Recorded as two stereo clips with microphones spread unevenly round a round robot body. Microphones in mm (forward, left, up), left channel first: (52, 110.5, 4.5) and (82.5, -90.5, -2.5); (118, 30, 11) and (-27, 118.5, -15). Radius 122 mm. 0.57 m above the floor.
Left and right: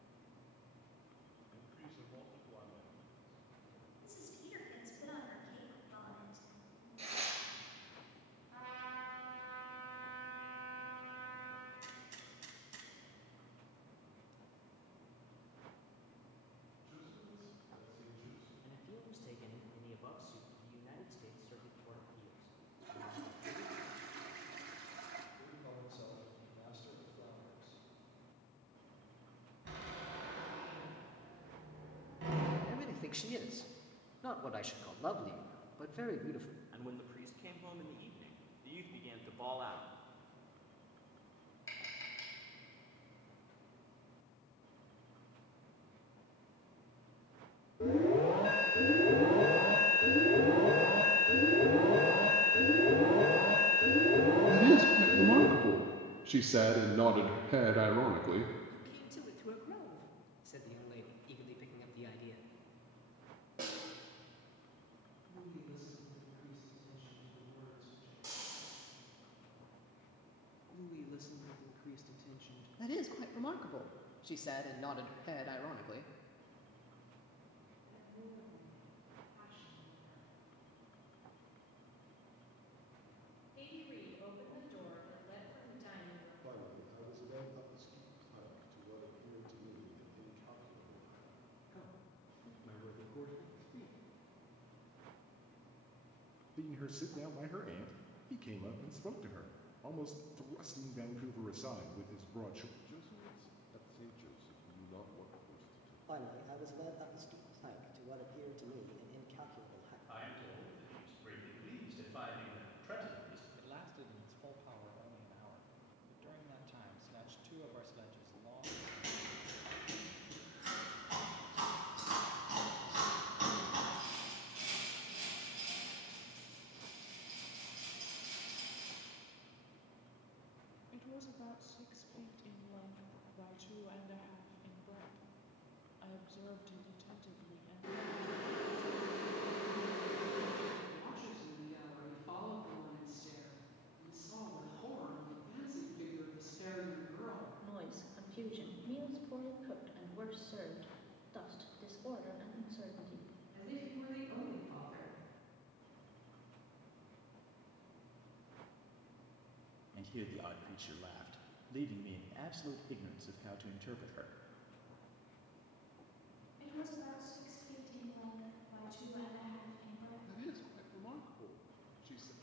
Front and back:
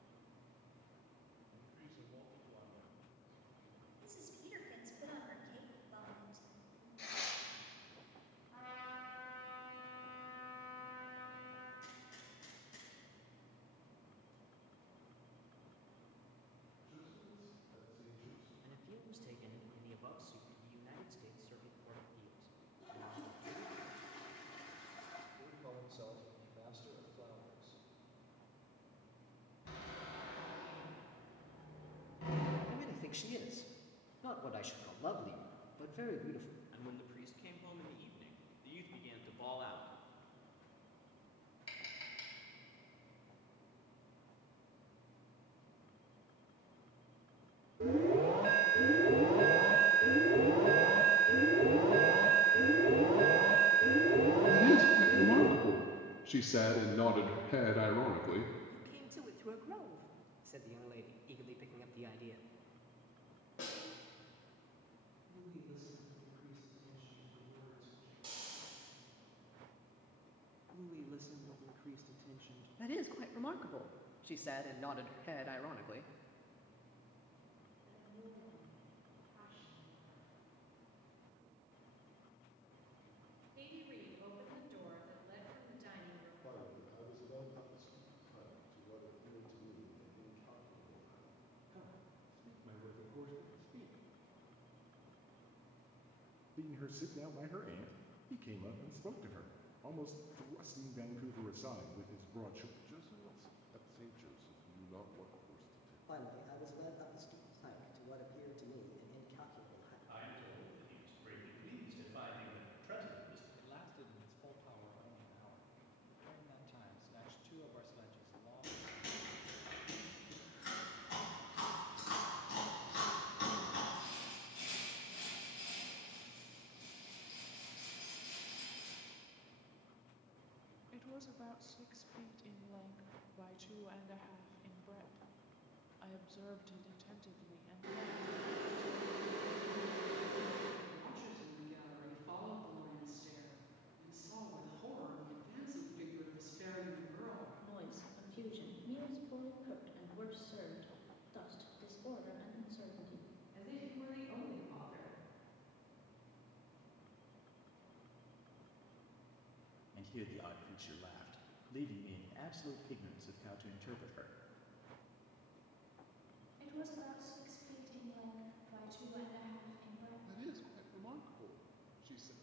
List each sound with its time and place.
1.5 s a man speaking: 175° right, 1.7 m
4.0 s a woman speaking: 120° left, 2.5 m
7.0 s tearing paper: 20° right, 2 m
8.5 s a trumpet: 110° right, 2.5 m
11.8 s a gunshot: 90° right, 1.3 m
16.8 s a man speaking: 100° right, 3 m
18.6 s a man speaking: 160° left, 1.1 m
22.8 s a toilet flushing: 100° right, 0.7 m
25.4 s a man speaking: 85° left, 1.9 m
29.6 s a door slam: 55° right, 3.5 m
32.7 s a man speaking: 15° left, 1.1 m
36.7 s a man speaking: 5° right, 1.2 m
41.7 s tapping: 25° left, 4 m
47.8 s an alarm: 155° left, 3.5 m
54.5 s a man speaking: 60° right, 0.6 m
58.7 s a man speaking: 75° left, 1.1 m
63.6 s a snare drum: 40° right, 3 m
65.3 s a woman speaking: 150° right, 3.5 m
68.2 s frying: 155° right, 1.2 m
70.7 s a woman speaking: 85° left, 0.8 m
72.8 s a man speaking: 50° left, 0.8 m
77.9 s a woman speaking: 135° right, 1.6 m
83.5 s a woman speaking: 155° left, 2 m
86.4 s a man speaking: 80° right, 1.7 m
91.7 s a man speaking: 160° left, 1.2 m
96.6 s a man speaking: 160° right, 0.7 m
102.8 s a man speaking: 80° left, 0.8 m
106.1 s a man speaking: 40° right, 1.3 m
110.1 s a man speaking: 170° right, 3 m
113.6 s a man speaking: 65° right, 0.7 m
118.6 s chewing: 30° right, 4 m
123.9 s a rattle: 60° right, 4.5 m
130.9 s a woman speaking: 65° left, 0.9 m
137.8 s boiling: 160° left, 3.5 m
140.8 s a woman speaking: 165° left, 4.5 m
147.6 s a woman speaking: straight ahead, 2.5 m
153.5 s a woman speaking: 120° right, 5 m
159.9 s a man speaking: 90° right, 0.7 m
166.6 s a woman speaking: 140° left, 3 m
170.2 s a man speaking: 150° left, 0.8 m